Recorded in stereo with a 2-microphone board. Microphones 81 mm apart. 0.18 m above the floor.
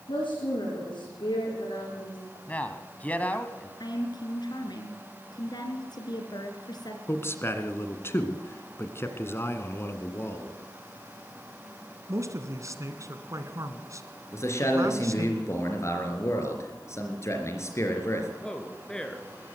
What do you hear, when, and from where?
0.1 s a woman speaking: 80° left, 9.5 m
2.5 s a man speaking: 20° left (ahead or behind), 1.4 m
3.8 s a woman speaking: 60° left (ahead or behind), 3 m
7.1 s a man speaking: 30° left (ahead or behind), 1.7 m
12.1 s a man speaking: 40° right (ahead or behind), 1.8 m
14.3 s a man speaking: 35° left (ahead or behind), 3.5 m
18.4 s a man speaking: 10° left (ahead or behind), 2.5 m